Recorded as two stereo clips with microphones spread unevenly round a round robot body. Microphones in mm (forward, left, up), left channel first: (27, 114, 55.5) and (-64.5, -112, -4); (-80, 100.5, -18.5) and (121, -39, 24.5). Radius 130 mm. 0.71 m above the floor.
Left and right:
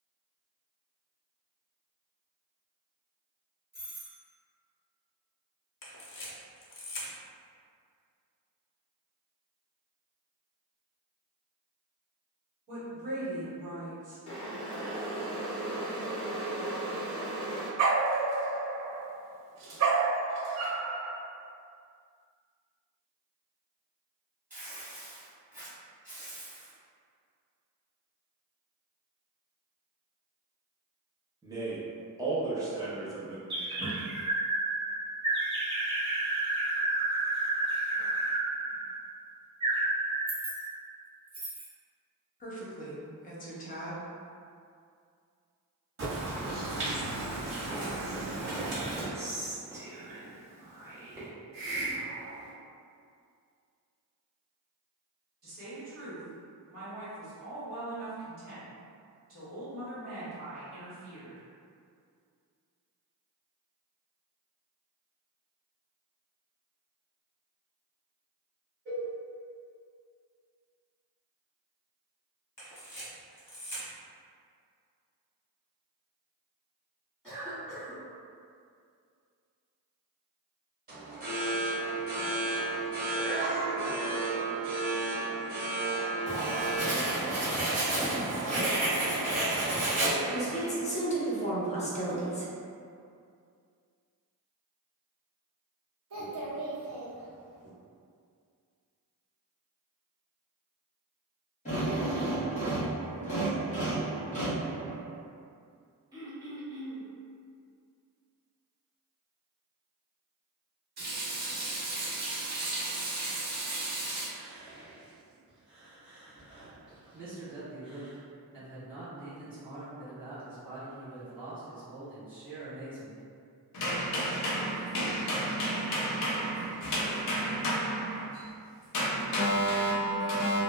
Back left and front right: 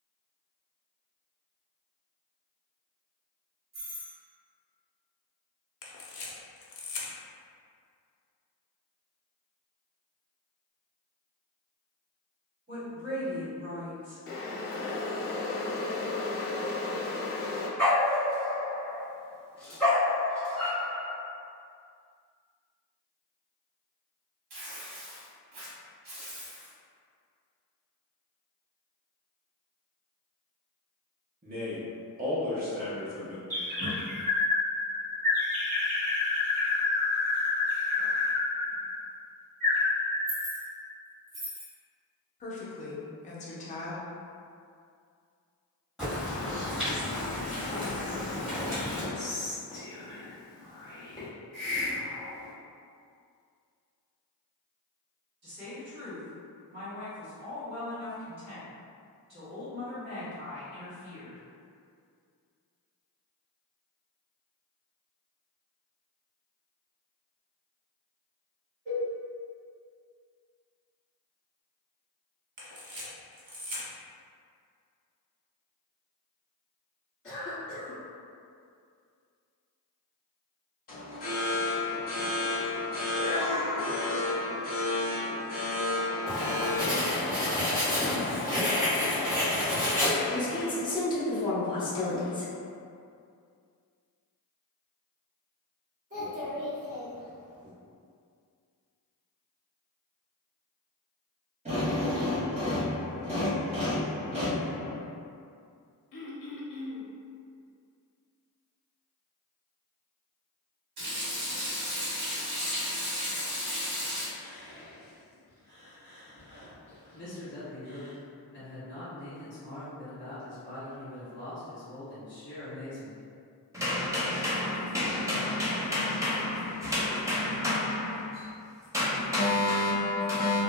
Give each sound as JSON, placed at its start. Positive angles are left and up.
{"t": 3.7, "sound": "a doorbell", "azimuth_deg": -55, "distance_m": 1.7}
{"t": 5.8, "sound": "a camera shutter", "azimuth_deg": 115, "distance_m": 0.6}
{"t": 12.7, "sound": "a woman speaking", "azimuth_deg": -95, "distance_m": 1.5}
{"t": 14.3, "sound": "boiling", "azimuth_deg": 120, "distance_m": 0.7}
{"t": 17.8, "sound": "a dog barking", "azimuth_deg": -120, "distance_m": 0.6}
{"t": 24.5, "sound": "tearing paper", "azimuth_deg": -30, "distance_m": 1.1}
{"t": 31.4, "sound": "a man speaking", "azimuth_deg": -75, "distance_m": 0.6}
{"t": 33.5, "sound": "a bird", "azimuth_deg": -90, "distance_m": 0.6}
{"t": 40.3, "sound": "keys jangling", "azimuth_deg": -95, "distance_m": 1.3}
{"t": 42.4, "sound": "a woman speaking", "azimuth_deg": 130, "distance_m": 0.6}
{"t": 46.0, "sound": "a bird", "azimuth_deg": -125, "distance_m": 1.2}
{"t": 49.1, "sound": "whispering", "azimuth_deg": -165, "distance_m": 0.9}
{"t": 51.5, "sound": "a hiss", "azimuth_deg": -60, "distance_m": 1.3}
{"t": 55.4, "sound": "a woman speaking", "azimuth_deg": -90, "distance_m": 1.5}
{"t": 68.8, "sound": "a cowbell", "azimuth_deg": -135, "distance_m": 1.3}
{"t": 72.6, "sound": "a camera shutter", "azimuth_deg": -5, "distance_m": 0.9}
{"t": 77.2, "sound": "a cough", "azimuth_deg": 175, "distance_m": 1.2}
{"t": 80.9, "sound": "an alarm", "azimuth_deg": -160, "distance_m": 1.1}
{"t": 86.3, "sound": "writing", "azimuth_deg": -120, "distance_m": 1.0}
{"t": 90.3, "sound": "a woman speaking", "azimuth_deg": 130, "distance_m": 0.5}
{"t": 96.1, "sound": "a child speaking", "azimuth_deg": -100, "distance_m": 1.0}
{"t": 101.7, "sound": "a drill", "azimuth_deg": 15, "distance_m": 1.0}
{"t": 106.1, "sound": "throat clearing", "azimuth_deg": 160, "distance_m": 0.5}
{"t": 111.0, "sound": "a running tap", "azimuth_deg": -65, "distance_m": 0.9}
{"t": 114.3, "sound": "whispering", "azimuth_deg": -160, "distance_m": 1.0}
{"t": 117.1, "sound": "a man speaking", "azimuth_deg": -170, "distance_m": 1.5}
{"t": 123.7, "sound": "hammering", "azimuth_deg": 50, "distance_m": 0.5}
{"t": 129.4, "sound": "a fire alarm", "azimuth_deg": 120, "distance_m": 1.4}